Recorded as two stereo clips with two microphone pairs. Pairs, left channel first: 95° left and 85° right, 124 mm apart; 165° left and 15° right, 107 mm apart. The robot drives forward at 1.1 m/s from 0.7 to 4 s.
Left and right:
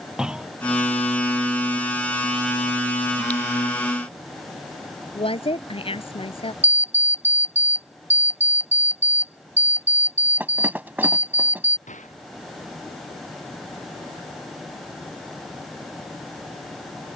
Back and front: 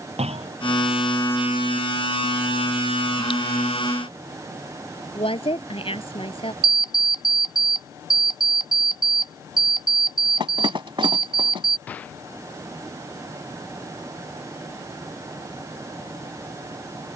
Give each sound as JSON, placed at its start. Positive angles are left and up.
{"t": 0.2, "sound": "a clunk", "azimuth_deg": 0}
{"t": 5.2, "sound": "a woman speaking", "azimuth_deg": 140}
{"t": 6.6, "sound": "an alarm clock", "azimuth_deg": -15}
{"t": 11.9, "sound": "a gunshot", "azimuth_deg": 90}